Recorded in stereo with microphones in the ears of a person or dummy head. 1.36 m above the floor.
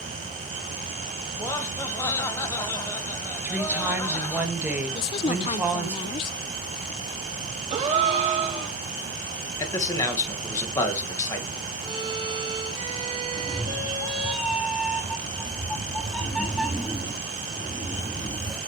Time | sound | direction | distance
1.4 | laughter | 15° left (ahead or behind) | 1.2 m
3.4 | a woman speaking | 10° right (ahead or behind) | 1.9 m
4.9 | a woman speaking | 35° left (ahead or behind) | 0.5 m
7.7 | a gasp | 30° right (ahead or behind) | 2.0 m
9.6 | a man speaking | 20° left (ahead or behind) | 1.7 m
11.8 | a violin | 30° right (ahead or behind) | 3 m
13.3 | a cat meowing | 5° left (ahead or behind) | 1.1 m